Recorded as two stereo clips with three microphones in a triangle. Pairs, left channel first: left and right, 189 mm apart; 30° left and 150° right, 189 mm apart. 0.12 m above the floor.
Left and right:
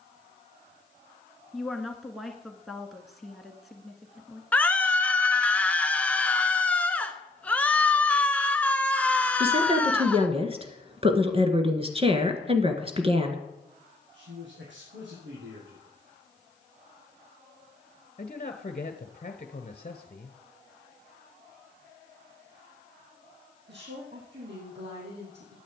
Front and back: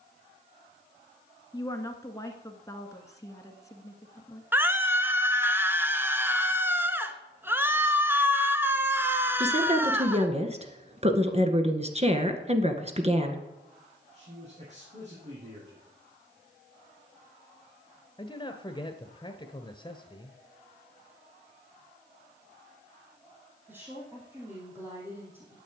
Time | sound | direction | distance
1.5 | a woman speaking | straight ahead | 1.6 m
4.5 | a scream | 155° left | 1.1 m
9.4 | a woman speaking | 125° right | 1.8 m
14.1 | a man speaking | 100° right | 6 m
18.2 | a man speaking | 80° left | 1.3 m
23.7 | a woman speaking | 70° right | 4 m